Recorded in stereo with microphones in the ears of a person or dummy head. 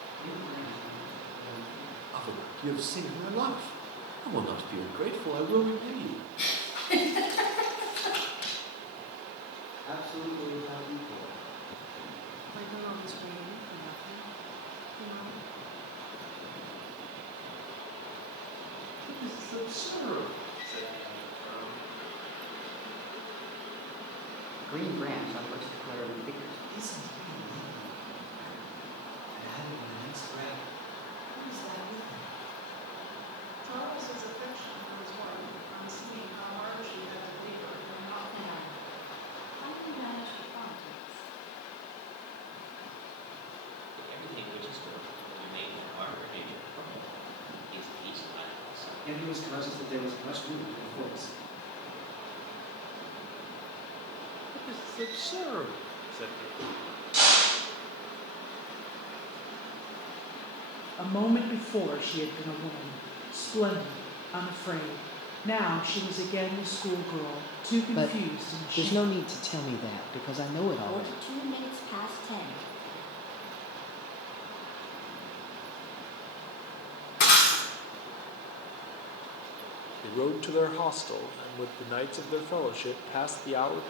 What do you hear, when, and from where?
0.1 s a man speaking: 45° right (ahead or behind), 4 m
2.1 s a man speaking: 50° right (ahead or behind), 1.2 m
6.4 s a giggle: 55° left (ahead or behind), 3 m
9.8 s a man speaking: 15° right (ahead or behind), 7 m
12.5 s a woman speaking: 45° right (ahead or behind), 1.0 m
19.1 s a man speaking: 85° right, 4 m
24.6 s a man speaking: centre (ahead or behind), 2.5 m
26.7 s a man speaking: 60° right (ahead or behind), 4.5 m
33.6 s a woman speaking: 55° right (ahead or behind), 3 m
38.3 s a woman speaking: 70° left (ahead or behind), 1.9 m
44.0 s a man speaking: 35° right (ahead or behind), 2.5 m
49.0 s a man speaking: 5° right (ahead or behind), 6 m
54.5 s a man speaking: centre (ahead or behind), 1.2 m
56.6 s a crack: 10° right (ahead or behind), 6.5 m
61.0 s a woman speaking: 15° left (ahead or behind), 1.0 m
68.0 s a man speaking: 25° left (ahead or behind), 0.5 m
70.9 s a woman speaking: 25° left (ahead or behind), 1.7 m
77.2 s breaking glass: 55° left (ahead or behind), 2.5 m
80.0 s a man speaking: 40° left (ahead or behind), 0.6 m